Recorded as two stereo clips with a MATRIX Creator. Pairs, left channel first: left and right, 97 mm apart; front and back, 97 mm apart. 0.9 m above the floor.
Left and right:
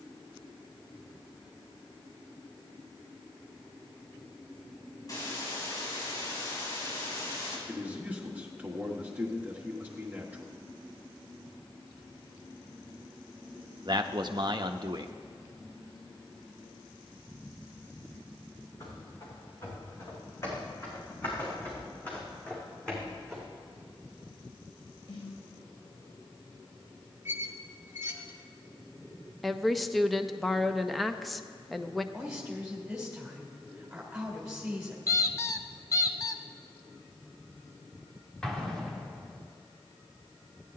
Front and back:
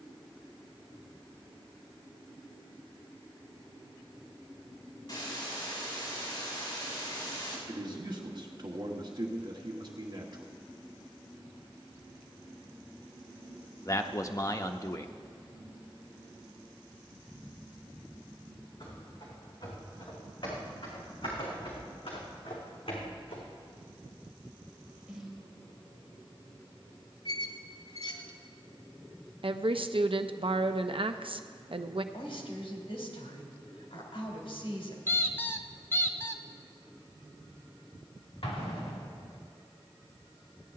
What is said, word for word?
It is useless to warn the student that he must be natural. That was my undoing. Every student borrowed an axe and went. Oysters at this time are out of season.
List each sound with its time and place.
5.1 s a hiss: 40° left, 4 m
7.7 s a man speaking: 160° right, 1.2 m
13.8 s a man speaking: 50° right, 0.7 m
18.8 s running footsteps: 35° left, 4.5 m; by 23.5 s 5° left, 4 m
25.1 s a snare drum: 95° left, 2.5 m
27.2 s a squeak: 25° right, 1.7 m
29.4 s a woman speaking: straight behind, 0.6 m
32.1 s a woman speaking: 10° right, 3 m
35.1 s a squeak: 50° left, 0.6 m
38.4 s an explosion: 10° left, 1.7 m